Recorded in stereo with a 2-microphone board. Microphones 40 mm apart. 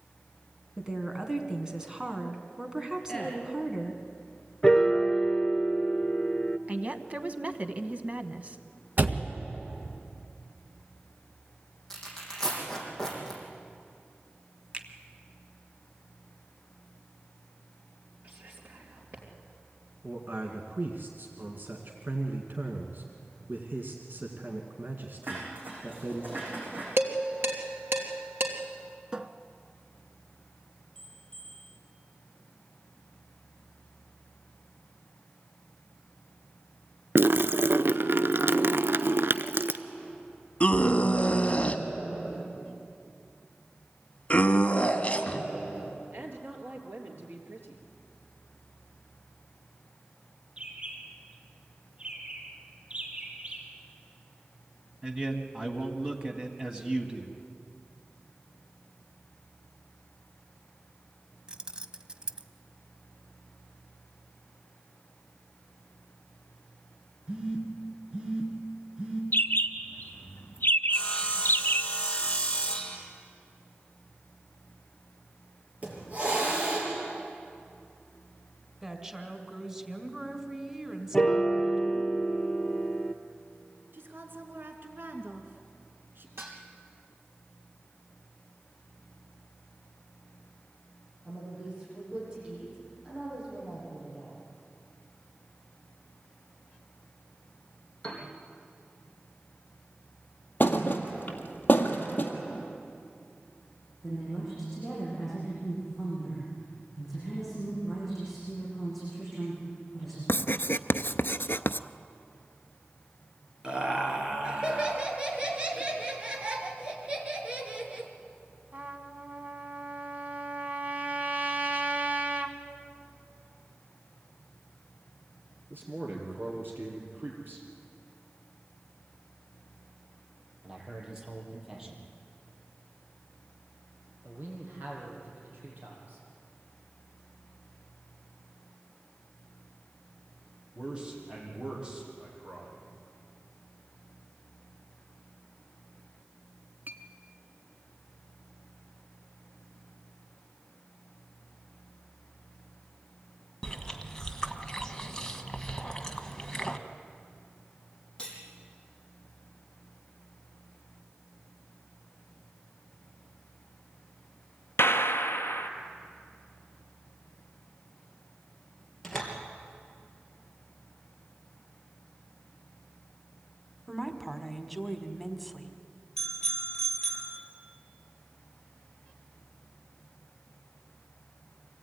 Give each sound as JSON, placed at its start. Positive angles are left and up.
{"t": 0.8, "sound": "a woman speaking", "side_deg": -15, "distance_m": 2.0}
{"t": 3.1, "sound": "a woman speaking", "side_deg": 10, "distance_m": 3.5}
{"t": 4.6, "sound": "a piano", "side_deg": 10, "distance_m": 1.0}
{"t": 6.7, "sound": "a woman speaking", "side_deg": -35, "distance_m": 1.2}
{"t": 9.0, "sound": "a door slam", "side_deg": -50, "distance_m": 1.7}
{"t": 11.9, "sound": "tearing paper", "side_deg": 10, "distance_m": 5.5}
{"t": 14.7, "sound": "a finger snap", "side_deg": -30, "distance_m": 1.5}
{"t": 18.2, "sound": "whispering", "side_deg": -55, "distance_m": 3.0}
{"t": 20.0, "sound": "a man speaking", "side_deg": -55, "distance_m": 2.0}
{"t": 25.2, "sound": "dishes clattering", "side_deg": -45, "distance_m": 9.0}
{"t": 27.0, "sound": "dishes clattering", "side_deg": -60, "distance_m": 3.0}
{"t": 29.1, "sound": "a cupboard door", "side_deg": -25, "distance_m": 0.9}
{"t": 30.9, "sound": "a bell", "side_deg": 25, "distance_m": 5.0}
{"t": 37.1, "sound": "a splash", "side_deg": -70, "distance_m": 0.6}
{"t": 40.6, "sound": "a scream", "side_deg": 30, "distance_m": 1.5}
{"t": 46.1, "sound": "a woman speaking", "side_deg": -65, "distance_m": 3.5}
{"t": 50.6, "sound": "a bird", "side_deg": -30, "distance_m": 3.5}
{"t": 55.0, "sound": "a man speaking", "side_deg": -25, "distance_m": 1.6}
{"t": 61.5, "sound": "keys jangling", "side_deg": -20, "distance_m": 0.7}
{"t": 67.3, "sound": "a phone buzzing", "side_deg": -20, "distance_m": 3.0}
{"t": 69.3, "sound": "a bird", "side_deg": 60, "distance_m": 1.0}
{"t": 70.9, "sound": "sawing", "side_deg": 25, "distance_m": 2.0}
{"t": 75.8, "sound": "a hiss", "side_deg": -35, "distance_m": 6.0}
{"t": 78.8, "sound": "a woman speaking", "side_deg": -15, "distance_m": 2.0}
{"t": 81.1, "sound": "a piano", "side_deg": 10, "distance_m": 1.3}
{"t": 83.9, "sound": "a woman speaking", "side_deg": -60, "distance_m": 2.5}
{"t": 86.4, "sound": "dishes clattering", "side_deg": -75, "distance_m": 3.0}
{"t": 91.2, "sound": "a woman speaking", "side_deg": -20, "distance_m": 9.0}
{"t": 98.0, "sound": "a piano", "side_deg": 20, "distance_m": 4.5}
{"t": 100.6, "sound": "a thud", "side_deg": 45, "distance_m": 2.0}
{"t": 104.0, "sound": "a woman speaking", "side_deg": 0, "distance_m": 9.5}
{"t": 110.3, "sound": "writing", "side_deg": 70, "distance_m": 0.5}
{"t": 113.6, "sound": "laughter", "side_deg": -25, "distance_m": 4.0}
{"t": 118.7, "sound": "a trumpet", "side_deg": -40, "distance_m": 1.4}
{"t": 125.7, "sound": "a man speaking", "side_deg": -60, "distance_m": 5.0}
{"t": 130.6, "sound": "a man speaking", "side_deg": -15, "distance_m": 5.0}
{"t": 134.2, "sound": "a man speaking", "side_deg": -50, "distance_m": 8.0}
{"t": 140.8, "sound": "a man speaking", "side_deg": -20, "distance_m": 6.5}
{"t": 146.9, "sound": "a clink", "side_deg": -50, "distance_m": 1.3}
{"t": 153.6, "sound": "chewing", "side_deg": 15, "distance_m": 1.3}
{"t": 158.2, "sound": "cutlery clinking", "side_deg": 20, "distance_m": 5.0}
{"t": 164.8, "sound": "a gunshot", "side_deg": 75, "distance_m": 0.9}
{"t": 169.0, "sound": "a door slam", "side_deg": 10, "distance_m": 3.5}
{"t": 173.9, "sound": "a woman speaking", "side_deg": 0, "distance_m": 1.5}
{"t": 176.2, "sound": "a bicycle bell", "side_deg": 15, "distance_m": 3.5}